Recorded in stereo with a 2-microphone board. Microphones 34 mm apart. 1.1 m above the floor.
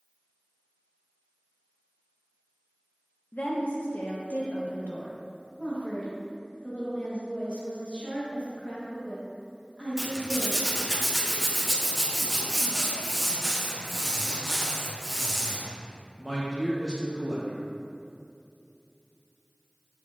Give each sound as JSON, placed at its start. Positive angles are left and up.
{"t": 3.3, "sound": "a woman speaking", "side_deg": 60, "distance_m": 0.8}
{"t": 5.6, "sound": "a woman speaking", "side_deg": 35, "distance_m": 1.9}
{"t": 10.0, "sound": "a zipper", "side_deg": 10, "distance_m": 1.3}
{"t": 16.2, "sound": "a man speaking", "side_deg": 20, "distance_m": 0.9}